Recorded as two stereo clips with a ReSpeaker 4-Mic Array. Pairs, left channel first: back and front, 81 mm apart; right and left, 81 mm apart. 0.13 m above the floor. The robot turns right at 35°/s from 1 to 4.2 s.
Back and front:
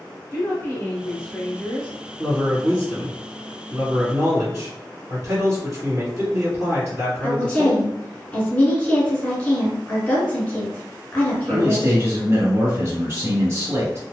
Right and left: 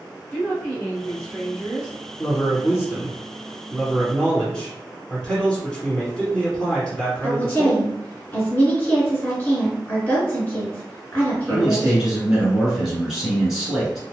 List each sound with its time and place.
0.3 s a woman speaking: 160° right, 1.6 m; by 1.9 s 125° right, 1.6 m
2.2 s a man speaking: 85° right, 1.8 m; by 7.8 s 15° right, 1.8 m
7.2 s a woman speaking: 125° right, 1.4 m
11.5 s a man speaking: 10° left, 1.7 m